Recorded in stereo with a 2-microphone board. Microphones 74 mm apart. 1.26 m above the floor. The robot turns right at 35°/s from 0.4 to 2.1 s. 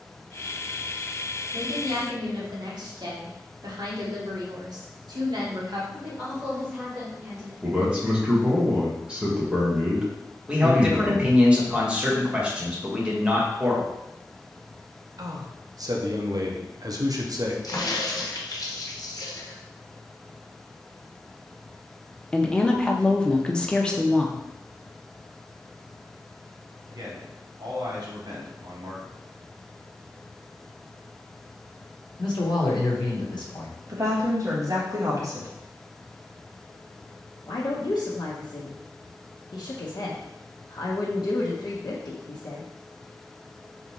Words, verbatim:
Late in the afternoon of the next day, behind a livery horse, two men were covered. Something awful has happened, panted. Well, that's Mister Ballwine, said the barmaid. We held different opinions upon certain questions, but we did not quarrel. Ah, said the young lady, as who should say. And Anna Pavlovna could scarcely walk. Again, all eyes were bent on Margaret. Mister Waller intervened at this point. The bathrooms are exactly opposite. Why don't you supply the city? He shook his head. I wouldn't do it at three fifty, he said.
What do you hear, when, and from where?
1.5 s a woman speaking: 60° right (ahead or behind), 1.3 m; by 5.8 s 70° right (ahead or behind), 1.3 m
5.9 s a woman speaking: 15° right (ahead or behind), 2.0 m
7.6 s a man speaking: 15° right (ahead or behind), 1.2 m
10.5 s a man speaking: 15° right (ahead or behind), 1.2 m
15.2 s a man speaking: 60° right (ahead or behind), 0.7 m
17.6 s a crack: 55° left (ahead or behind), 1.0 m
22.3 s a woman speaking: 10° left (ahead or behind), 0.7 m
26.9 s a man speaking: 80° right, 2 m
32.2 s a man speaking: 85° left, 1.0 m
33.9 s a woman speaking: 50° right (ahead or behind), 1.6 m
37.5 s a woman speaking: 70° left (ahead or behind), 0.7 m